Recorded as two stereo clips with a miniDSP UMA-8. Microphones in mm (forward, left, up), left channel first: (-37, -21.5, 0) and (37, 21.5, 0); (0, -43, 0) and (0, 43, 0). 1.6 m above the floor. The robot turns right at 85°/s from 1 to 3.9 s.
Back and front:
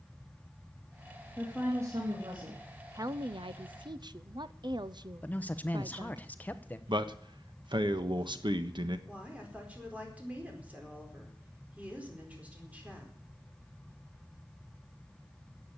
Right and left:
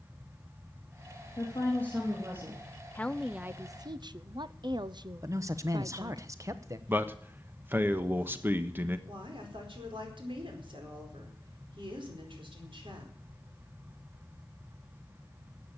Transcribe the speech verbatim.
Her final summer was it? Tell me, I beseech you, what ails you? But no such man as Hart has kept there. But fail or speed in it. Why, I thought you would like to meet him, said Oliver. He is an interesting chap.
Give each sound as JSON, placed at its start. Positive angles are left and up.
{"t": 1.4, "sound": "a woman speaking", "azimuth_deg": -65, "distance_m": 3.0}
{"t": 3.0, "sound": "a woman speaking", "azimuth_deg": -20, "distance_m": 0.6}
{"t": 5.2, "sound": "a man speaking", "azimuth_deg": 140, "distance_m": 1.0}
{"t": 6.9, "sound": "a man speaking", "azimuth_deg": 25, "distance_m": 1.2}
{"t": 9.1, "sound": "a woman speaking", "azimuth_deg": 105, "distance_m": 4.5}